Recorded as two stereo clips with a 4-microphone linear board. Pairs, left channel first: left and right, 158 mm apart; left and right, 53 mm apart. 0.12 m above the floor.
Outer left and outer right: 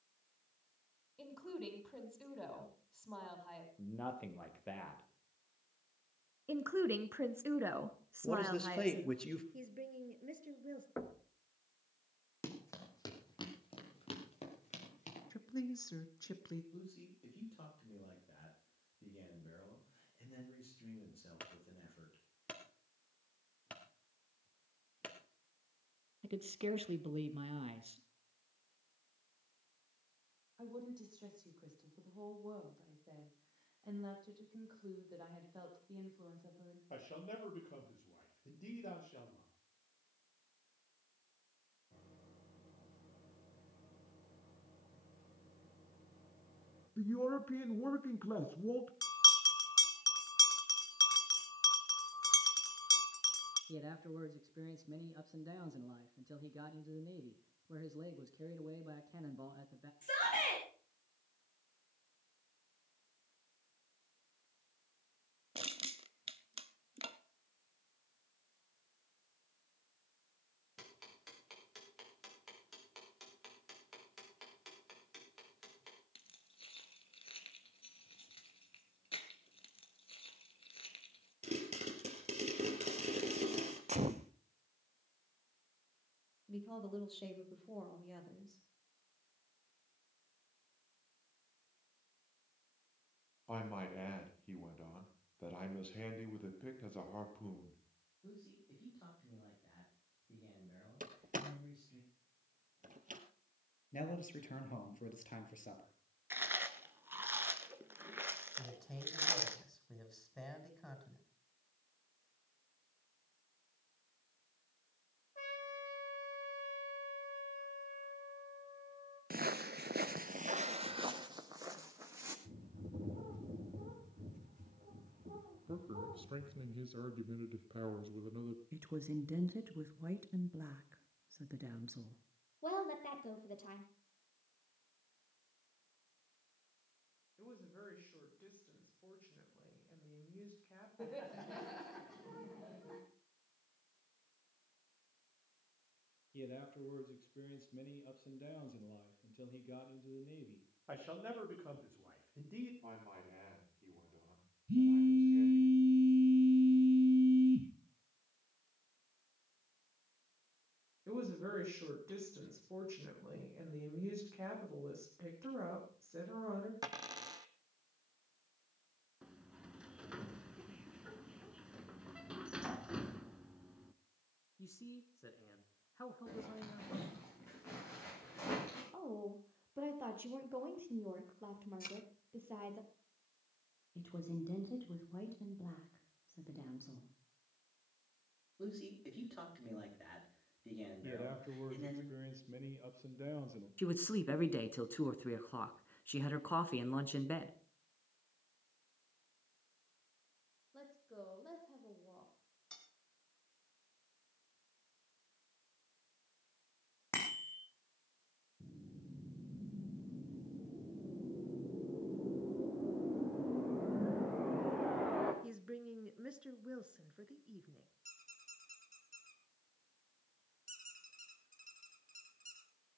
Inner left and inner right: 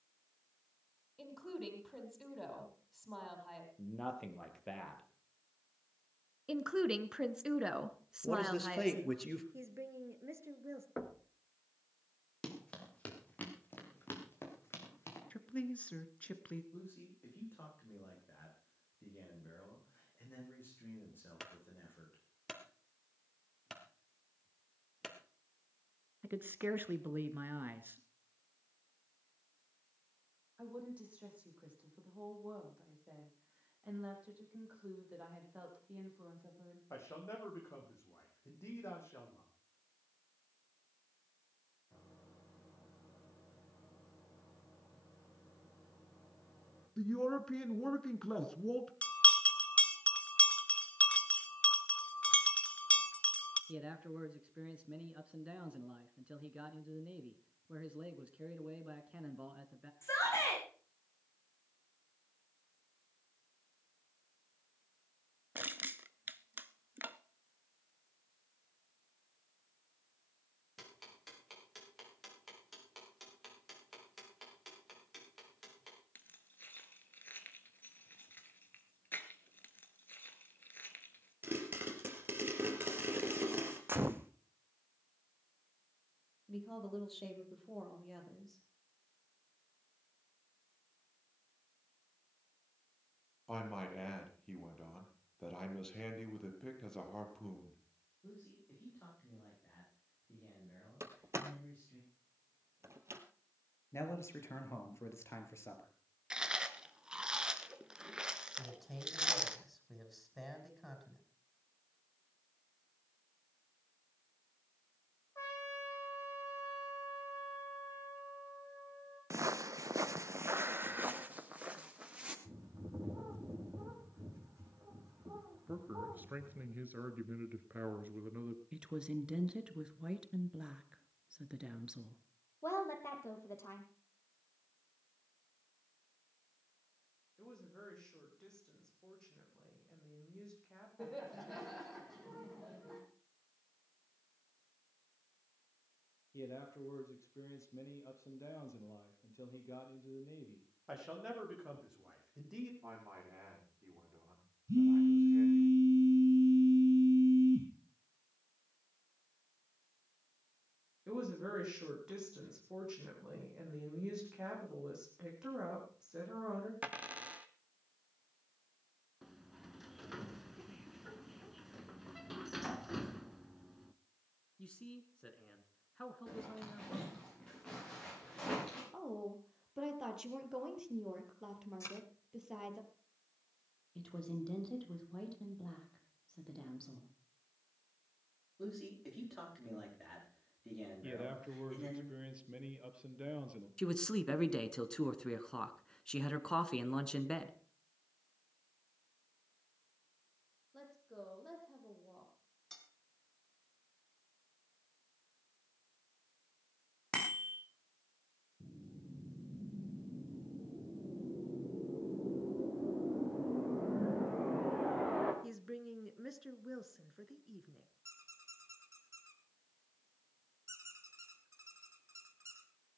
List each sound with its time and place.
1.2 s a woman speaking: centre (ahead or behind), 4.5 m
3.8 s a man speaking: 10° left (ahead or behind), 3 m
6.5 s a woman speaking: 15° right (ahead or behind), 1.2 m
8.2 s a man speaking: 5° left (ahead or behind), 2.5 m
9.5 s a woman speaking: 55° right (ahead or behind), 1.8 m
11.0 s knocking: 10° left (ahead or behind), 1.2 m
12.4 s running footsteps: 15° left (ahead or behind), 4 m; by 15.2 s 50° left (ahead or behind), 5 m
15.3 s a woman speaking: 25° left (ahead or behind), 1.3 m
16.7 s a man speaking: 35° left (ahead or behind), 8 m
21.4 s a clunk: 10° left (ahead or behind), 2.5 m
26.2 s a man speaking: 40° right (ahead or behind), 1.3 m
30.6 s a woman speaking: 25° right (ahead or behind), 5.5 m
36.9 s a man speaking: 50° left (ahead or behind), 5 m
41.9 s a microwave: 50° left (ahead or behind), 9.5 m
47.0 s a man speaking: 10° left (ahead or behind), 1.2 m
49.0 s a bell: 20° left (ahead or behind), 0.9 m
53.7 s a man speaking: 20° right (ahead or behind), 1.2 m
60.0 s a shout: 50° left (ahead or behind), 8 m
65.5 s crushing: 35° right (ahead or behind), 0.6 m
70.8 s ticking: centre (ahead or behind), 8 m
76.2 s keys jangling: 35° left (ahead or behind), 1.6 m
81.4 s a pop: 45° right (ahead or behind), 3 m
83.9 s a gunshot: 45° right (ahead or behind), 1.0 m
86.5 s a woman speaking: centre (ahead or behind), 4 m
93.5 s a man speaking: 5° left (ahead or behind), 3.5 m
98.2 s a man speaking: 25° left (ahead or behind), 9.5 m
101.0 s a door slam: 55° right (ahead or behind), 1.9 m
103.9 s a man speaking: 55° left (ahead or behind), 2.5 m
106.3 s chewing: 15° right (ahead or behind), 1.1 m
108.6 s a man speaking: 5° left (ahead or behind), 4.5 m
115.3 s a trumpet: 50° left (ahead or behind), 6.5 m
119.3 s footsteps: 65° right (ahead or behind), 1.2 m; by 122.3 s 15° right (ahead or behind), 3 m
122.5 s a bird: 55° right (ahead or behind), 6.5 m
125.7 s a man speaking: 35° right (ahead or behind), 1.7 m
128.7 s a woman speaking: 15° right (ahead or behind), 1.5 m
132.6 s a woman speaking: 55° left (ahead or behind), 3.5 m
137.4 s a woman speaking: 10° left (ahead or behind), 7 m
141.0 s laughter: centre (ahead or behind), 6 m
146.3 s a man speaking: 65° left (ahead or behind), 3.5 m
150.9 s a man speaking: 15° right (ahead or behind), 5.5 m
152.8 s a man speaking: 45° right (ahead or behind), 7.5 m
154.7 s a phone buzzing: 70° right (ahead or behind), 4.5 m
161.1 s a woman speaking: 15° right (ahead or behind), 5.5 m
166.8 s a dropped coin: 25° right (ahead or behind), 1.1 m
169.2 s a sliding door: 5° right (ahead or behind), 0.7 m
174.6 s a man speaking: 15° left (ahead or behind), 1.7 m
176.3 s a zipper: 15° left (ahead or behind), 9 m
178.9 s a woman speaking: 15° right (ahead or behind), 3 m
181.8 s a thud: 65° left (ahead or behind), 4 m
183.9 s a woman speaking: 15° left (ahead or behind), 4 m
188.6 s a man speaking: centre (ahead or behind), 9.5 m
191.0 s a man speaking: 15° right (ahead or behind), 2.5 m
193.8 s a man speaking: 10° left (ahead or behind), 1.2 m
200.7 s a woman speaking: 5° left (ahead or behind), 4 m
202.7 s cutlery clinking: 5° left (ahead or behind), 2.5 m
207.1 s a bicycle bell: 15° left (ahead or behind), 5.5 m
208.6 s a whoosh: centre (ahead or behind), 3.5 m
215.4 s a woman speaking: 5° right (ahead or behind), 1.3 m
218.1 s a squeak: 60° right (ahead or behind), 1.7 m